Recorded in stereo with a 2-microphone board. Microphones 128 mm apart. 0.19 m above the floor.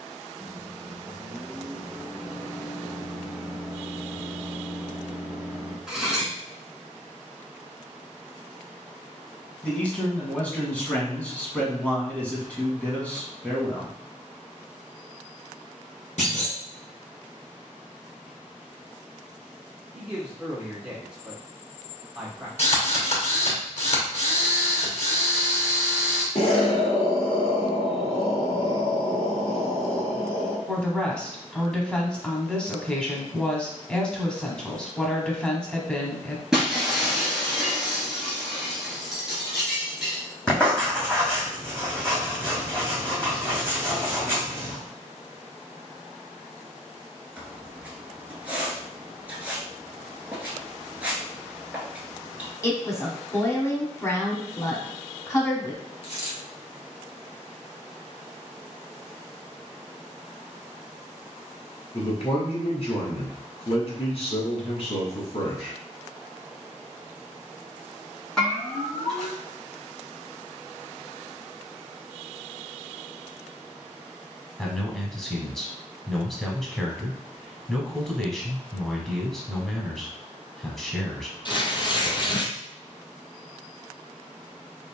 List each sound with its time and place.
0.4 s a microwave: 5° right (ahead or behind), 0.9 m
5.9 s cutlery clinking: 5° right (ahead or behind), 1.3 m
9.6 s a man speaking: 10° left (ahead or behind), 1.5 m
16.2 s a clunk: 65° left (ahead or behind), 2.5 m
19.9 s a man speaking: 5° right (ahead or behind), 1.9 m
22.6 s a drill: 55° left (ahead or behind), 2 m
26.4 s an explosion: 45° left (ahead or behind), 1.0 m
30.7 s a woman speaking: 10° left (ahead or behind), 1.0 m
36.5 s breaking glass: 5° right (ahead or behind), 1.6 m
40.5 s writing: 10° left (ahead or behind), 2.5 m
47.4 s a squeak: 10° right (ahead or behind), 1.3 m
52.6 s a woman speaking: 20° left (ahead or behind), 1.2 m
56.0 s a dropped coin: 55° left (ahead or behind), 1.8 m
61.9 s a man speaking: 50° left (ahead or behind), 1.6 m
68.4 s a bell: 5° left (ahead or behind), 2 m
74.6 s a man speaking: 5° left (ahead or behind), 1.0 m
81.5 s tearing paper: 40° left (ahead or behind), 0.8 m